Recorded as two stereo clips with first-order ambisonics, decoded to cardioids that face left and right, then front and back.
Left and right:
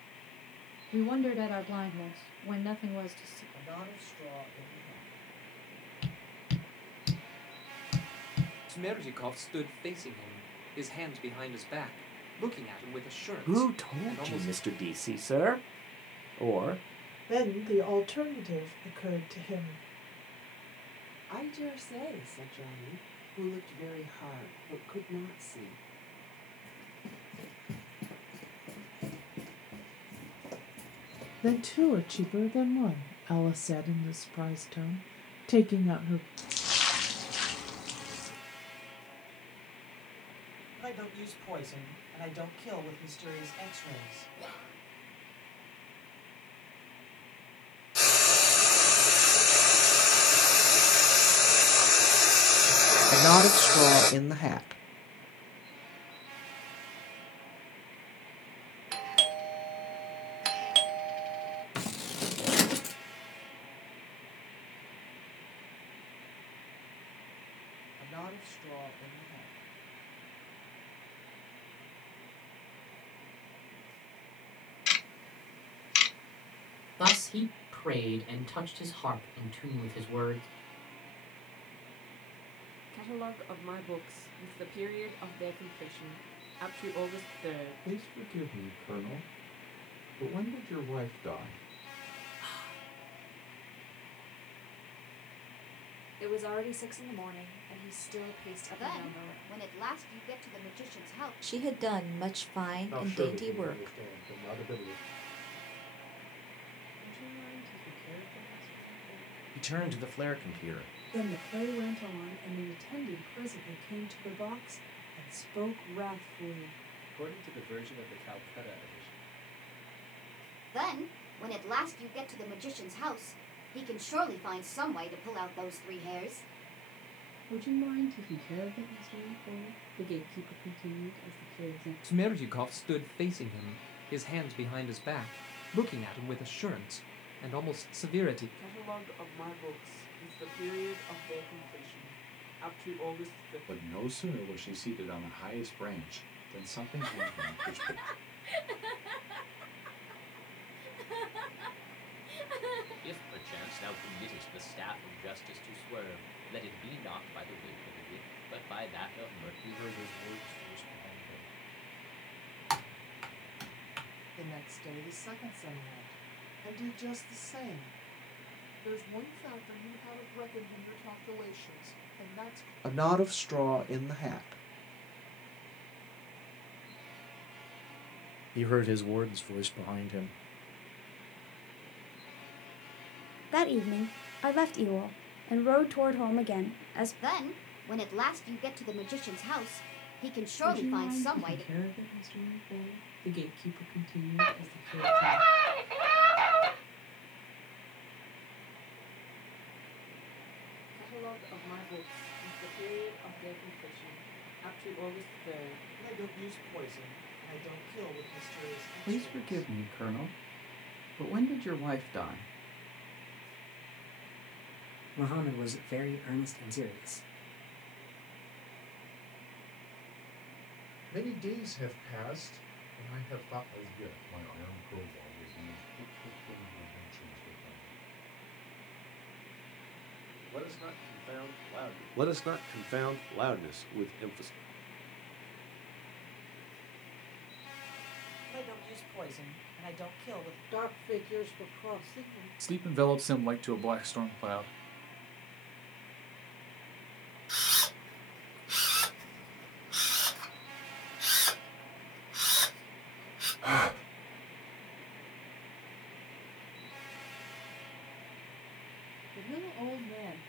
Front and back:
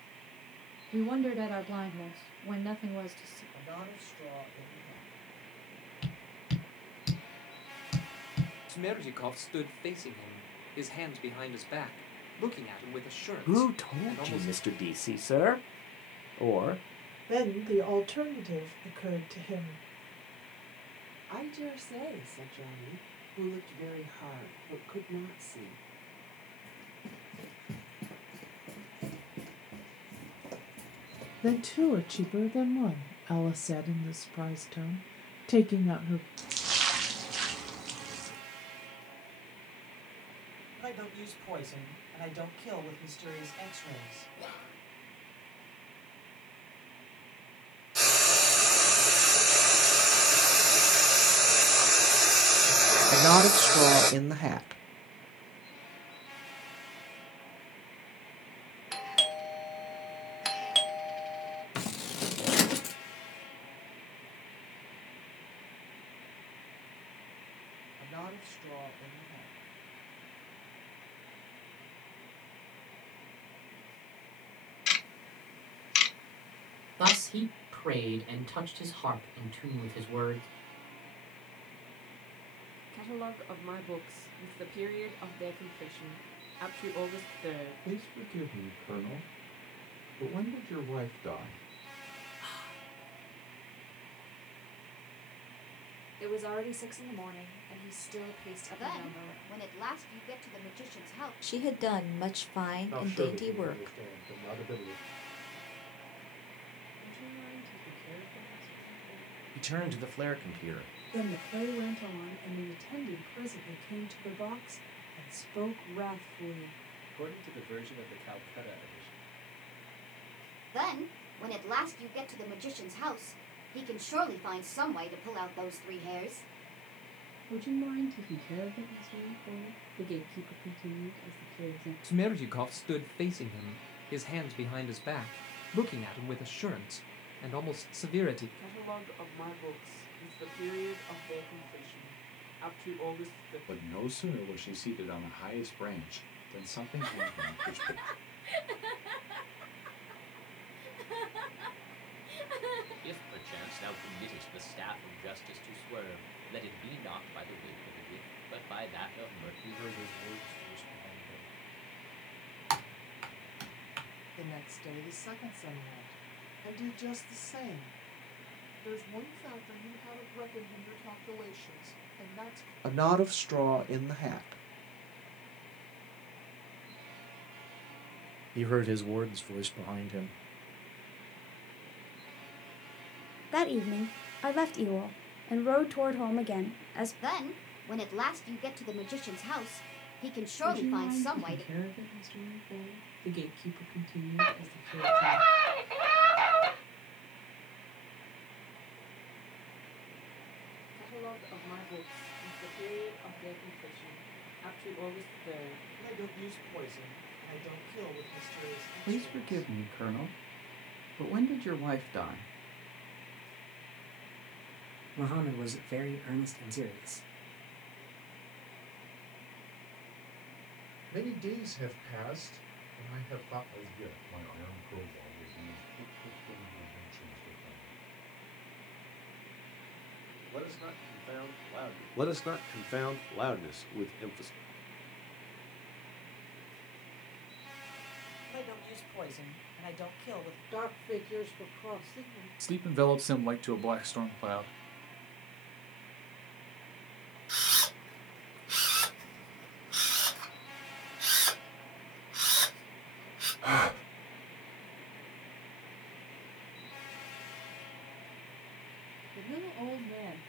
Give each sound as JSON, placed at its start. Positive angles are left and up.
{"t": 0.9, "sound": "a woman speaking", "azimuth_deg": 115, "distance_m": 1.0}
{"t": 3.5, "sound": "a woman speaking", "azimuth_deg": 175, "distance_m": 3.0}
{"t": 6.0, "sound": "tapping", "azimuth_deg": 80, "distance_m": 2.0}
{"t": 8.7, "sound": "a man speaking", "azimuth_deg": 0, "distance_m": 1.1}
{"t": 13.5, "sound": "a man speaking", "azimuth_deg": -20, "distance_m": 0.6}
{"t": 17.3, "sound": "a woman speaking", "azimuth_deg": 160, "distance_m": 1.9}
{"t": 21.3, "sound": "a woman speaking", "azimuth_deg": 165, "distance_m": 2.0}
{"t": 26.6, "sound": "running footsteps", "azimuth_deg": 75, "distance_m": 1.6}
{"t": 31.4, "sound": "a woman speaking", "azimuth_deg": 60, "distance_m": 0.5}
{"t": 36.4, "sound": "a splash", "azimuth_deg": 135, "distance_m": 0.7}
{"t": 40.8, "sound": "a man speaking", "azimuth_deg": 175, "distance_m": 3.0}
{"t": 44.4, "sound": "whispering", "azimuth_deg": 15, "distance_m": 0.5}
{"t": 48.0, "sound": "frying", "azimuth_deg": 120, "distance_m": 1.5}
{"t": 53.1, "sound": "a woman speaking", "azimuth_deg": 135, "distance_m": 0.6}
{"t": 58.9, "sound": "a doorbell", "azimuth_deg": -95, "distance_m": 0.6}
{"t": 61.8, "sound": "scissors", "azimuth_deg": 35, "distance_m": 0.7}
{"t": 68.0, "sound": "a woman speaking", "azimuth_deg": 180, "distance_m": 2.5}
{"t": 74.9, "sound": "ticking", "azimuth_deg": 50, "distance_m": 0.6}
{"t": 77.0, "sound": "a man speaking", "azimuth_deg": 175, "distance_m": 2.5}
{"t": 82.9, "sound": "a woman speaking", "azimuth_deg": -135, "distance_m": 0.6}
{"t": 87.8, "sound": "a man speaking", "azimuth_deg": 155, "distance_m": 1.9}
{"t": 92.4, "sound": "whispering", "azimuth_deg": 70, "distance_m": 1.8}
{"t": 96.2, "sound": "a woman speaking", "azimuth_deg": 115, "distance_m": 1.6}
{"t": 98.8, "sound": "a woman speaking", "azimuth_deg": 60, "distance_m": 1.1}
{"t": 101.4, "sound": "a woman speaking", "azimuth_deg": -25, "distance_m": 0.8}
{"t": 102.9, "sound": "a man speaking", "azimuth_deg": 160, "distance_m": 1.9}
{"t": 107.0, "sound": "a woman speaking", "azimuth_deg": 170, "distance_m": 2.5}
{"t": 109.5, "sound": "a man speaking", "azimuth_deg": 145, "distance_m": 0.9}
{"t": 111.1, "sound": "a woman speaking", "azimuth_deg": -155, "distance_m": 2.5}
{"t": 117.1, "sound": "a man speaking", "azimuth_deg": -170, "distance_m": 1.5}
{"t": 120.7, "sound": "a woman speaking", "azimuth_deg": -160, "distance_m": 2.0}
{"t": 127.5, "sound": "a woman speaking", "azimuth_deg": -130, "distance_m": 0.7}
{"t": 132.0, "sound": "a man speaking", "azimuth_deg": 50, "distance_m": 0.6}
{"t": 138.6, "sound": "a woman speaking", "azimuth_deg": 180, "distance_m": 2.0}
{"t": 143.7, "sound": "a man speaking", "azimuth_deg": -10, "distance_m": 0.9}
{"t": 147.0, "sound": "laughter", "azimuth_deg": -160, "distance_m": 2.5}
{"t": 153.0, "sound": "a man speaking", "azimuth_deg": 155, "distance_m": 1.1}
{"t": 159.6, "sound": "a man speaking", "azimuth_deg": 85, "distance_m": 1.8}
{"t": 162.7, "sound": "typing on a keyboard", "azimuth_deg": -165, "distance_m": 0.9}
{"t": 164.4, "sound": "a woman speaking", "azimuth_deg": 0, "distance_m": 0.9}
{"t": 168.8, "sound": "a woman speaking", "azimuth_deg": 100, "distance_m": 1.4}
{"t": 172.8, "sound": "a woman speaking", "azimuth_deg": 180, "distance_m": 0.8}
{"t": 178.6, "sound": "a man speaking", "azimuth_deg": 115, "distance_m": 0.6}
{"t": 183.5, "sound": "a woman speaking", "azimuth_deg": 70, "distance_m": 0.6}
{"t": 187.2, "sound": "a woman speaking", "azimuth_deg": 70, "distance_m": 0.9}
{"t": 190.6, "sound": "a woman speaking", "azimuth_deg": 175, "distance_m": 3.0}
{"t": 194.4, "sound": "a scream", "azimuth_deg": -145, "distance_m": 2.5}
{"t": 200.9, "sound": "a woman speaking", "azimuth_deg": 70, "distance_m": 1.4}
{"t": 206.0, "sound": "a man speaking", "azimuth_deg": 170, "distance_m": 2.5}
{"t": 209.1, "sound": "a man speaking", "azimuth_deg": -170, "distance_m": 1.2}
{"t": 215.2, "sound": "a man speaking", "azimuth_deg": 130, "distance_m": 1.3}
{"t": 221.1, "sound": "a man speaking", "azimuth_deg": 160, "distance_m": 2.0}
{"t": 223.7, "sound": "a man speaking", "azimuth_deg": 170, "distance_m": 3.0}
{"t": 230.5, "sound": "a man speaking", "azimuth_deg": -150, "distance_m": 1.9}
{"t": 232.2, "sound": "a man speaking", "azimuth_deg": -80, "distance_m": 0.6}
{"t": 238.5, "sound": "a man speaking", "azimuth_deg": -5, "distance_m": 1.1}
{"t": 240.7, "sound": "a man speaking", "azimuth_deg": 85, "distance_m": 1.7}
{"t": 242.6, "sound": "a man speaking", "azimuth_deg": -145, "distance_m": 0.7}
{"t": 247.5, "sound": "a camera shutter", "azimuth_deg": 175, "distance_m": 3.0}
{"t": 253.6, "sound": "a gasp", "azimuth_deg": -155, "distance_m": 1.6}
{"t": 259.4, "sound": "a woman speaking", "azimuth_deg": 170, "distance_m": 1.8}